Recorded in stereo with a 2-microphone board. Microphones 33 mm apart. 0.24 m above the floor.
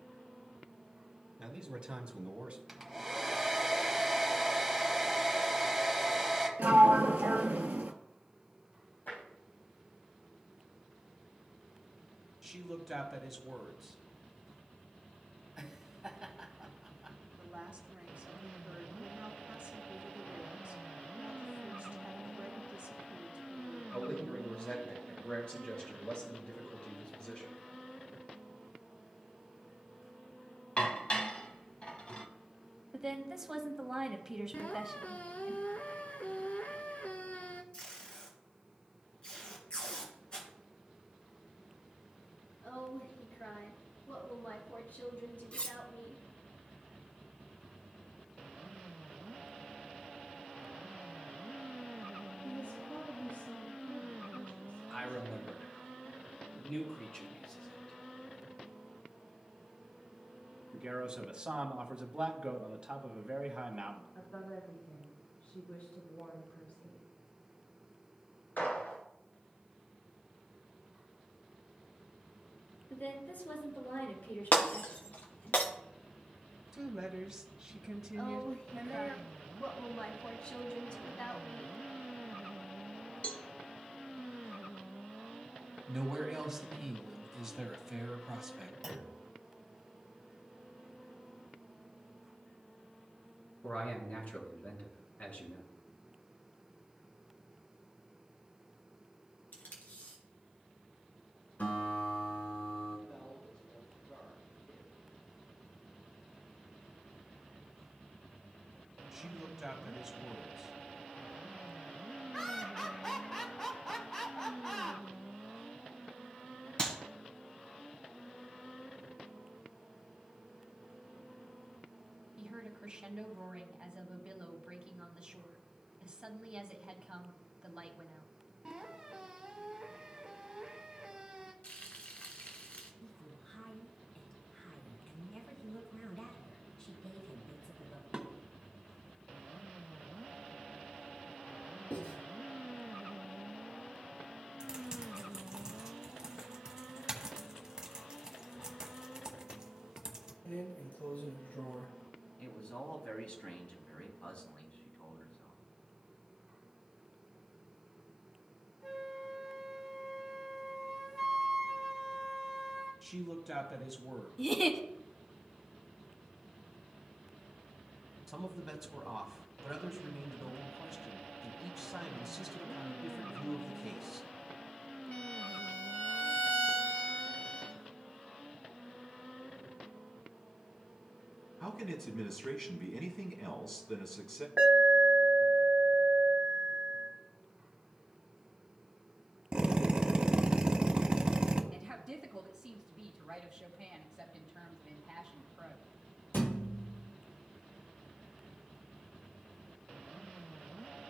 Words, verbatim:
Now these were times when the worst. She looked up at his words. The last ranks of the herd were now passing over the rails, while the first had already disappeared. A lingering resentment at Greg's suggestion lessened the difficulty of his position. But then this wasn't the line of Peter's profession. Oh, he cried, what will my poor children do without me? I remember. New creature uses it. Garros of Assam offers a black goat on the top of a very high mountain. Above everything, she wished to warn Percy. But then this wasn't the line of Peter's profession. Two letters, she continued. Oh, and there, what will my poor children do without me? Nowhere else in England is there a fairer prospect. For I am naturally inventive, as you know. She looked up at his words. He heard a crescendo roaring as of a billow breaking on the shore. As suddenly as it had come, the light went out. He flew higher and higher, and whenever he looked round at her, she gave him bits of the rope. In and closing the drawer. It was all very strange and very puzzling, she told herself. She looked up at his words. Some of the bets were off, but others remained an open question, and each side insisted upon a different view of the case. How can its administration be anything else than a success? And how difficult it seems to be to write of Chopin except in terms of impassioned prose.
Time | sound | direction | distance
1.4 | a man speaking | 20° right (ahead or behind) | 1.3 m
2.7 | a hair dryer | 5° right (ahead or behind) | 1.3 m
6.6 | a sliding door | 70° right (ahead or behind) | 0.8 m
9.1 | tapping | 75° left (ahead or behind) | 4 m
12.4 | a woman speaking | 5° right (ahead or behind) | 1.2 m
15.6 | laughter | 15° right (ahead or behind) | 1.2 m
17.4 | a woman speaking | 35° right (ahead or behind) | 1.3 m
23.9 | a man speaking | 30° left (ahead or behind) | 3.5 m
30.8 | dishes clattering | 35° left (ahead or behind) | 1.0 m
32.9 | a woman speaking | 15° right (ahead or behind) | 1.0 m
34.5 | a squeak | 55° left (ahead or behind) | 0.6 m
37.7 | tape being pulled | 30° left (ahead or behind) | 3 m
42.6 | a woman speaking | 65° left (ahead or behind) | 3.5 m
45.5 | cutlery clinking | 40° left (ahead or behind) | 0.8 m
52.4 | a woman speaking | 70° left (ahead or behind) | 3.5 m
54.9 | a man speaking | 25° left (ahead or behind) | 2.5 m
60.7 | a man speaking | 30° right (ahead or behind) | 1.1 m
64.2 | a woman speaking | 55° left (ahead or behind) | 2 m
68.6 | a gunshot | 70° left (ahead or behind) | 3 m
72.9 | a woman speaking | 60° left (ahead or behind) | 3.5 m
74.5 | breaking glass | 60° left (ahead or behind) | 1.7 m
76.7 | a woman speaking | 15° right (ahead or behind) | 1.0 m
78.2 | a woman speaking | 30° left (ahead or behind) | 1.3 m
83.2 | a cowbell | 45° left (ahead or behind) | 0.7 m
85.9 | a man speaking | 10° right (ahead or behind) | 1.3 m
88.8 | a clunk | centre (ahead or behind) | 1.4 m
93.6 | a man speaking | 50° left (ahead or behind) | 2.5 m
99.5 | tape being pulled | 70° left (ahead or behind) | 2.5 m
101.6 | a guitar | 55° left (ahead or behind) | 2.5 m
103.1 | a man speaking | 45° left (ahead or behind) | 2.5 m
109.1 | a woman speaking | 15° right (ahead or behind) | 1.1 m
112.3 | laughter | 15° left (ahead or behind) | 1.4 m
116.8 | a clap | 25° left (ahead or behind) | 1.5 m
122.4 | a woman speaking | 30° right (ahead or behind) | 1.2 m
128.7 | a squeak | 20° right (ahead or behind) | 1.2 m
131.6 | frying | 45° left (ahead or behind) | 1.4 m
133.0 | a woman speaking | 20° left (ahead or behind) | 2 m
138.1 | dishes clattering | 25° right (ahead or behind) | 1.2 m
141.9 | writing | 60° left (ahead or behind) | 3 m
144.6 | typing on a keyboard | 20° right (ahead or behind) | 1.1 m
150.4 | a drawer | 55° left (ahead or behind) | 1.8 m
152.4 | a man speaking | 35° left (ahead or behind) | 1.6 m
158.8 | a flute | 5° left (ahead or behind) | 2 m
163.0 | a woman speaking | centre (ahead or behind) | 1.2 m
164.4 | a giggle | 5° left (ahead or behind) | 0.9 m
168.3 | a man speaking | 5° right (ahead or behind) | 1.2 m
175.1 | a violin | 50° left (ahead or behind) | 1.3 m
181.6 | a man speaking | 10° left (ahead or behind) | 2.0 m
184.6 | an alarm | 45° right (ahead or behind) | 1.3 m
189.5 | a drill | 30° right (ahead or behind) | 0.8 m
191.7 | a woman speaking | 20° right (ahead or behind) | 1.1 m
196.3 | a thud | 80° left | 1.6 m